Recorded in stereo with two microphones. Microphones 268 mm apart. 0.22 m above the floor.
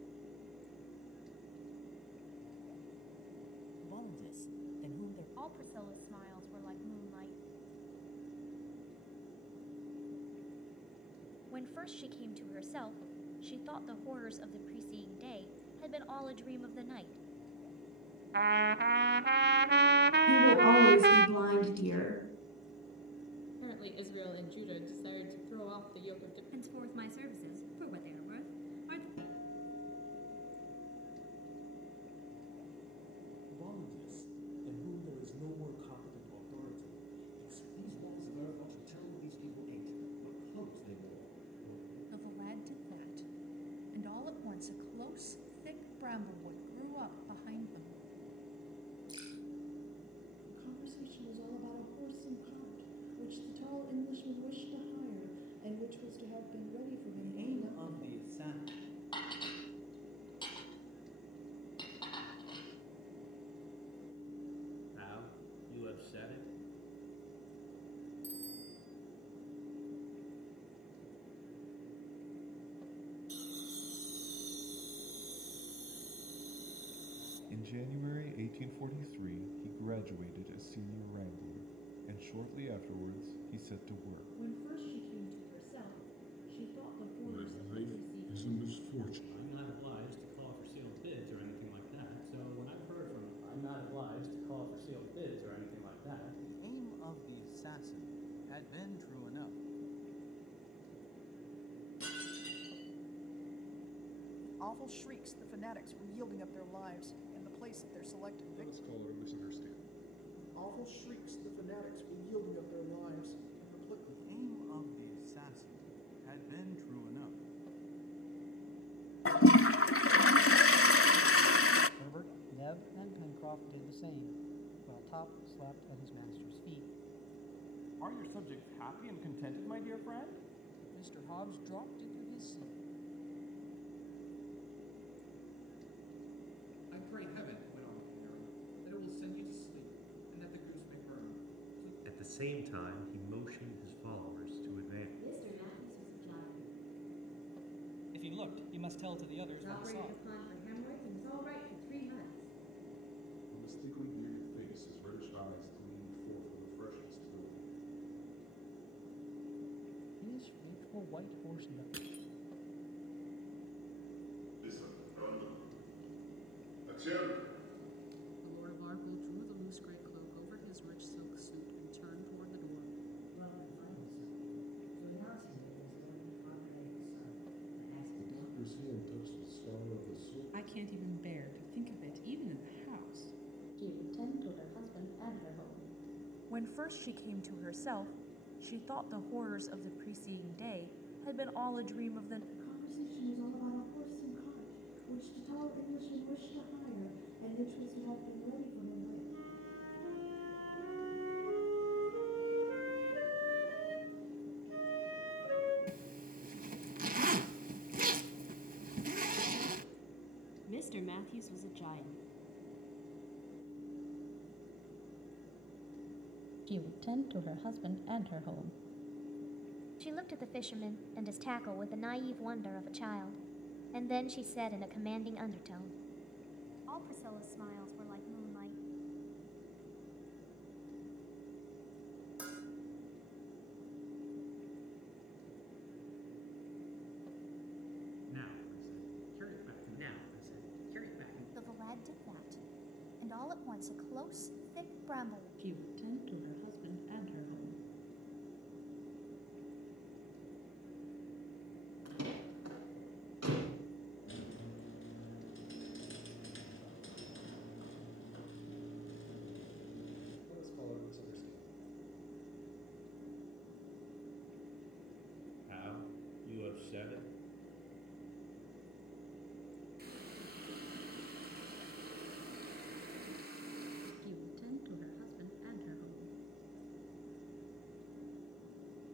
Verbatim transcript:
Voluntas, than whom there... All Priscilla's smiles were like moonlight. When first she came to herself, she thought the horrors of the preceding day had been all a dream of the night. You will always be blind, dear. Apparently Israel and Judah desired to throw off the yoke of dependence. Henceforth my services, for what they are worth, are the... Voluntas, than whom there is no more competent authority. These walls of earth ought to tell these people ate, what clothes they wore. The lad did that, and all at once a close, thick bramblewood grew up behind them. The conversation was all about a horse and cart, which the tall Englishman wished to hire, and which was to have been ready for him. The aim of the assassin. Now, you have said it. In January eighteen forty-three, he graduated as senior wrangler, and shortly afterwards, he set to work. When first she came to herself, she thought the horrors of the preceding is a misfortune. I'm not obliged to call for sealed bids or anything like that, so when I've heard from you, I'm not obliged to call for sealed bids or anything like that. The aim of the assassin had been true enough. Awful shrieks, the fanatics were yielding up their lives in the place of their selected victim. Let us call it a misunderstanding. Awful shrieks, the fanatics were yielding up their lives in the place. The aim of the assassin had been true enough. Herbert, Neb, and Pencroft did the same, while Top slept at his master's feet. Are your subjects happy and contented, my dear friend? Mister Hobbs dropped into his seat. I pray heaven, went on Harry, that it will send you to sleep, and that the goose may burn. At the same time, he motioned his followers to advance. Mister Matthews was a child. If he looked, he must tell to the others what he saw. Operated upon for hemorrhoids and was all right for three months. On his thickly bearded face, his reddish eyes gleamed forth with the freshest fluid. His faithful white horse nut. Listen, Brandon. Attention! The Lord of Arkle drew the loose gray cloak over his rich silk suit and turned toward the door. Well, I find so. To announce his name was going to be confident the son. The doctor's hand touched the scar of the suit. I can't even bear to think of it, even in the house. She would tend to her husband and her home. When first she came to herself, she thought the horrors of the preceding day had been all a dream of the... The conversation was all about a horse and cart, which the tall Englishman wished to hire, and which was to have been ready for him by... Mister Matthews was a giant. She would tend to her husband and her home. She looked at the fisherman and his tackle with the naive wonder of a child, and then she said in a commanding undertone, all Priscilla's smiles were like moonlight. Now, I said, carry it back. Now, I said, carry it back. So the lad did that, and all at once a close, thick bramble. She would tend to her husband and her home. Said it.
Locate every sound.
3.8 s a woman speaking: 30° left (ahead or behind), 1.0 m
5.4 s a woman speaking: 5° right (ahead or behind), 1.6 m
11.5 s a woman speaking: 5° right (ahead or behind), 1.1 m
18.3 s a trumpet: 40° right (ahead or behind), 0.5 m
20.3 s a woman speaking: 75° left (ahead or behind), 7.5 m
23.6 s a woman speaking: 20° left (ahead or behind), 3 m
26.5 s a woman speaking: 40° right (ahead or behind), 1.9 m
29.2 s a guitar: 70° left (ahead or behind), 3.5 m
33.5 s a woman speaking: 20° right (ahead or behind), 6 m
37.8 s a man speaking: 75° left (ahead or behind), 6.5 m
42.1 s a woman speaking: 35° right (ahead or behind), 1.7 m
49.1 s dripping: 15° right (ahead or behind), 6.5 m
50.5 s a woman speaking: 30° right (ahead or behind), 6 m
57.2 s a man speaking: 10° right (ahead or behind), 5.5 m
58.7 s dishes clattering: 15° left (ahead or behind), 5 m
65.0 s a man speaking: 60° left (ahead or behind), 5 m
68.2 s a bicycle bell: 5° left (ahead or behind), 5 m
73.3 s laughter: 55° right (ahead or behind), 2 m
77.5 s a man speaking: 35° right (ahead or behind), 1.1 m
84.4 s a woman speaking: 20° left (ahead or behind), 4 m
87.2 s a man speaking: 50° left (ahead or behind), 3.5 m
89.3 s a man speaking: 70° right (ahead or behind), 6 m
93.4 s a man speaking: 15° right (ahead or behind), 8 m
96.4 s a man speaking: 15° left (ahead or behind), 1.1 m
102.0 s dishes clattering: 50° left (ahead or behind), 6.5 m
104.4 s a woman speaking: 5° left (ahead or behind), 1.1 m
108.5 s a man speaking: 45° left (ahead or behind), 3 m
110.4 s a woman speaking: 50° left (ahead or behind), 6.5 m
114.1 s a man speaking: 10° right (ahead or behind), 2 m
119.2 s a toilet flushing: 55° left (ahead or behind), 0.6 m
122.0 s a man speaking: 20° left (ahead or behind), 1.1 m
128.0 s a man speaking: 5° left (ahead or behind), 1.7 m
130.9 s a woman speaking: 15° left (ahead or behind), 1.4 m
136.9 s a man speaking: 70° left (ahead or behind), 5 m
142.1 s a man speaking: 70° right (ahead or behind), 3.5 m
145.2 s a woman speaking: 60° right (ahead or behind), 7 m
148.1 s a man speaking: 25° right (ahead or behind), 1.9 m
149.5 s a woman speaking: 40° left (ahead or behind), 3.5 m
153.5 s a man speaking: 70° left (ahead or behind), 10 m
160.2 s a man speaking: 20° left (ahead or behind), 1.2 m
161.9 s crushing: 55° right (ahead or behind), 2.5 m
164.6 s running footsteps: 80° right, 3 m; by 168.2 s 35° right (ahead or behind), 4.5 m
168.4 s a woman speaking: 55° right (ahead or behind), 2 m
173.3 s a man speaking: 55° left (ahead or behind), 8 m
178.2 s a man speaking: 15° left (ahead or behind), 5 m
180.5 s a woman speaking: 30° right (ahead or behind), 2.0 m
183.8 s a woman speaking: 15° left (ahead or behind), 9 m
186.5 s a woman speaking: 10° right (ahead or behind), 1.1 m
192.5 s a woman speaking: 80° left, 6 m
199.3 s a flute: 50° right (ahead or behind), 6 m
205.9 s a zipper: 30° right (ahead or behind), 0.7 m
210.7 s a woman speaking: 25° left (ahead or behind), 1.7 m
216.7 s a woman speaking: 20° right (ahead or behind), 1.1 m
220.0 s a woman speaking: 5° right (ahead or behind), 1.0 m
226.9 s a woman speaking: 10° right (ahead or behind), 2.5 m
232.4 s a bell: 5° right (ahead or behind), 7.5 m
238.3 s a man speaking: 60° right (ahead or behind), 3 m
239.9 s a man speaking: 50° right (ahead or behind), 4.5 m
241.6 s a woman speaking: 15° right (ahead or behind), 1.3 m
245.6 s a woman speaking: 30° right (ahead or behind), 3 m
252.1 s a door slam: 70° right (ahead or behind), 9 m
254.2 s a squeak: 50° left (ahead or behind), 2.5 m
260.5 s a man speaking: 30° left (ahead or behind), 7.5 m
265.7 s a man speaking: 30° right (ahead or behind), 5.5 m
270.0 s a running tap: 35° right (ahead or behind), 5 m
274.2 s a woman speaking: 60° right (ahead or behind), 3 m